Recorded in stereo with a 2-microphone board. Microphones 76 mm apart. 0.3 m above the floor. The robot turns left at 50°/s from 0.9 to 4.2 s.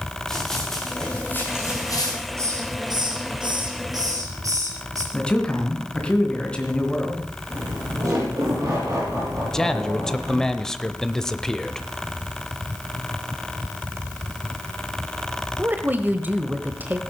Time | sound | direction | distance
0.3 | running footsteps | 5° left (ahead or behind) | 7.5 m
2.4 | a hiss | 40° right | 4 m
5.1 | a man speaking | 15° left (ahead or behind) | 2.5 m
7.5 | laughter | 40° right (ahead or behind) | 7.5 m
9.5 | a man speaking | 10° left (ahead or behind) | 0.9 m
15.6 | a woman speaking | 25° right (ahead or behind) | 1.2 m